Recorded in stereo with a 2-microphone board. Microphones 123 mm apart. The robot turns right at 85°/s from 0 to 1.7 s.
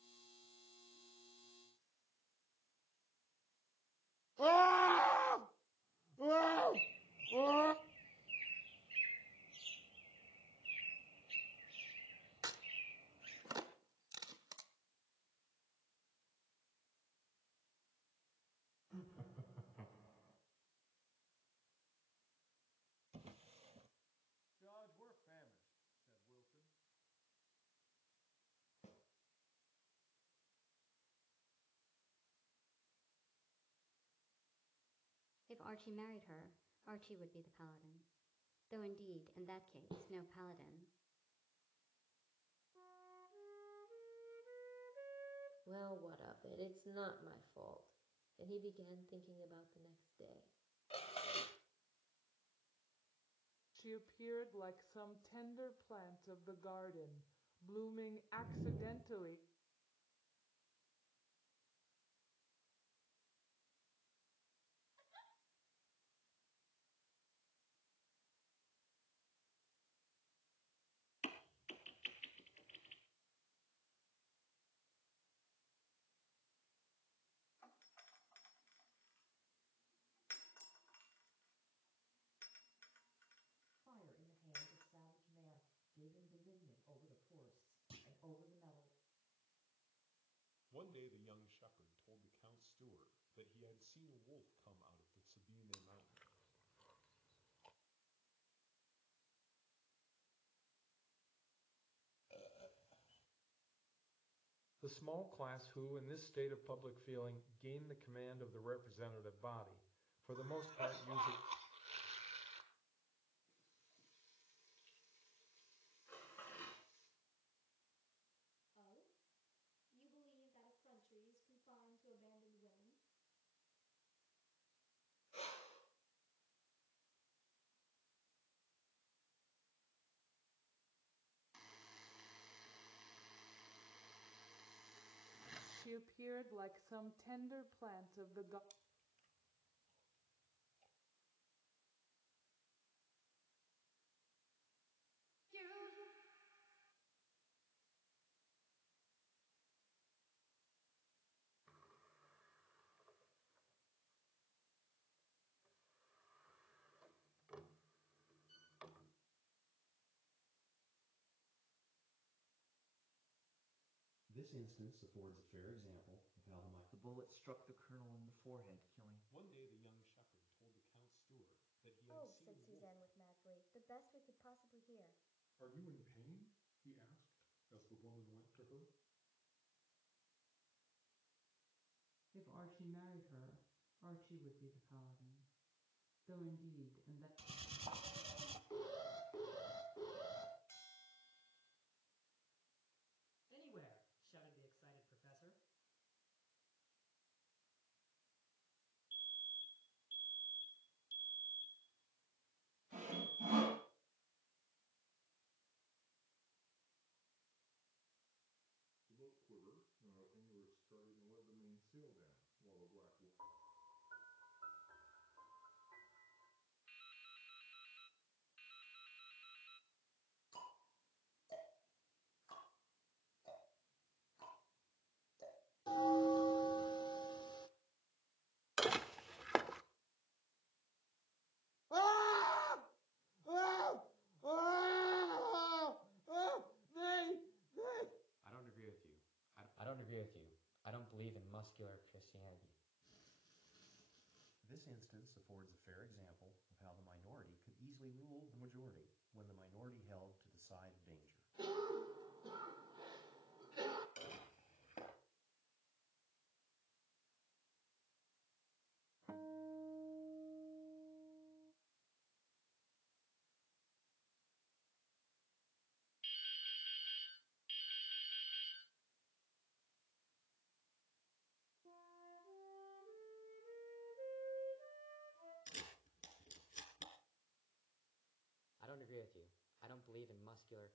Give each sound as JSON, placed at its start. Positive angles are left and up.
{"t": 4.4, "sound": "a scream", "side_deg": 15, "distance_m": 0.7}
{"t": 6.7, "sound": "a bird", "side_deg": -50, "distance_m": 1.5}
{"t": 12.4, "sound": "a crack", "side_deg": -30, "distance_m": 1.0}
{"t": 18.9, "sound": "laughter", "side_deg": 5, "distance_m": 3.5}
{"t": 23.1, "sound": "a drawer", "side_deg": -55, "distance_m": 0.8}
{"t": 24.6, "sound": "a man speaking", "side_deg": 15, "distance_m": 3.0}
{"t": 28.8, "sound": "a snare drum", "side_deg": 70, "distance_m": 3.0}
{"t": 35.5, "sound": "a woman speaking", "side_deg": 10, "distance_m": 1.5}
{"t": 39.9, "sound": "a snare drum", "side_deg": -40, "distance_m": 3.5}
{"t": 42.8, "sound": "a flute", "side_deg": -20, "distance_m": 1.5}
{"t": 45.7, "sound": "a woman speaking", "side_deg": -35, "distance_m": 1.8}
{"t": 50.9, "sound": "dishes clattering", "side_deg": 50, "distance_m": 1.2}
{"t": 53.8, "sound": "a woman speaking", "side_deg": 30, "distance_m": 1.2}
{"t": 58.4, "sound": "a whoosh", "side_deg": -55, "distance_m": 2.5}
{"t": 65.0, "sound": "a giggle", "side_deg": -30, "distance_m": 3.0}
{"t": 71.2, "sound": "a crack", "side_deg": 70, "distance_m": 1.6}
{"t": 77.6, "sound": "a doorbell", "side_deg": 20, "distance_m": 1.5}
{"t": 83.9, "sound": "a woman speaking", "side_deg": -15, "distance_m": 4.5}
{"t": 87.9, "sound": "a clunk", "side_deg": -45, "distance_m": 2.5}
{"t": 90.7, "sound": "a man speaking", "side_deg": -55, "distance_m": 1.8}
{"t": 95.7, "sound": "chewing", "side_deg": 10, "distance_m": 0.6}
{"t": 102.3, "sound": "a bird", "side_deg": 55, "distance_m": 1.2}
{"t": 104.8, "sound": "a man speaking", "side_deg": 10, "distance_m": 1.9}
{"t": 110.3, "sound": "a cough", "side_deg": -55, "distance_m": 1.4}
{"t": 113.5, "sound": "frying", "side_deg": 15, "distance_m": 9.5}
{"t": 116.1, "sound": "dishes clattering", "side_deg": 15, "distance_m": 3.5}
{"t": 118.8, "sound": "a woman speaking", "side_deg": 60, "distance_m": 6.0}
{"t": 125.3, "sound": "breathing", "side_deg": 55, "distance_m": 3.0}
{"t": 131.5, "sound": "a buzzer", "side_deg": 0, "distance_m": 1.7}
{"t": 135.8, "sound": "a woman speaking", "side_deg": -25, "distance_m": 1.2}
{"t": 138.7, "sound": "chewing", "side_deg": -75, "distance_m": 1.0}
{"t": 145.5, "sound": "singing", "side_deg": -25, "distance_m": 1.8}
{"t": 151.7, "sound": "a sliding door", "side_deg": -5, "distance_m": 1.5}
{"t": 158.5, "sound": "a violin", "side_deg": 55, "distance_m": 8.5}
{"t": 164.3, "sound": "a man speaking", "side_deg": -60, "distance_m": 5.0}
{"t": 166.9, "sound": "a man speaking", "side_deg": -15, "distance_m": 5.0}
{"t": 169.3, "sound": "a man speaking", "side_deg": 65, "distance_m": 3.0}
{"t": 172.1, "sound": "a woman speaking", "side_deg": 25, "distance_m": 2.0}
{"t": 175.6, "sound": "a man speaking", "side_deg": 20, "distance_m": 7.5}
{"t": 182.3, "sound": "a woman speaking", "side_deg": -15, "distance_m": 5.5}
{"t": 187.4, "sound": "cutlery clinking", "side_deg": -50, "distance_m": 1.2}
{"t": 188.7, "sound": "an alarm", "side_deg": 30, "distance_m": 3.5}
{"t": 190.7, "sound": "a bell", "side_deg": 20, "distance_m": 1.9}
{"t": 193.5, "sound": "a man speaking", "side_deg": 30, "distance_m": 5.0}
{"t": 199.1, "sound": "a fire alarm", "side_deg": -15, "distance_m": 6.5}
{"t": 202.9, "sound": "sawing", "side_deg": -85, "distance_m": 9.0}
{"t": 209.1, "sound": "a man speaking", "side_deg": -25, "distance_m": 5.5}
{"t": 213.4, "sound": "a piano", "side_deg": -45, "distance_m": 6.0}
{"t": 216.9, "sound": "dripping", "side_deg": 10, "distance_m": 1.0}
{"t": 220.5, "sound": "ticking", "side_deg": 35, "distance_m": 8.0}
{"t": 225.9, "sound": "a bell", "side_deg": 35, "distance_m": 0.8}
{"t": 228.8, "sound": "dishes clattering", "side_deg": 0, "distance_m": 0.6}
{"t": 231.9, "sound": "a scream", "side_deg": 30, "distance_m": 1.3}
{"t": 238.4, "sound": "a man speaking", "side_deg": 5, "distance_m": 3.5}
{"t": 239.8, "sound": "a man speaking", "side_deg": 45, "distance_m": 2.5}
{"t": 243.0, "sound": "crumpling", "side_deg": 30, "distance_m": 6.0}
{"t": 244.6, "sound": "a man speaking", "side_deg": -20, "distance_m": 2.5}
{"t": 251.6, "sound": "a cough", "side_deg": -35, "distance_m": 1.2}
{"t": 254.2, "sound": "dishes clattering", "side_deg": 80, "distance_m": 5.0}
{"t": 259.3, "sound": "a guitar", "side_deg": -25, "distance_m": 0.5}
{"t": 266.2, "sound": "dripping", "side_deg": 70, "distance_m": 2.5}
{"t": 271.9, "sound": "a flute", "side_deg": -70, "distance_m": 3.0}
{"t": 275.7, "sound": "a camera shutter", "side_deg": 80, "distance_m": 2.5}
{"t": 278.8, "sound": "a man speaking", "side_deg": 40, "distance_m": 1.2}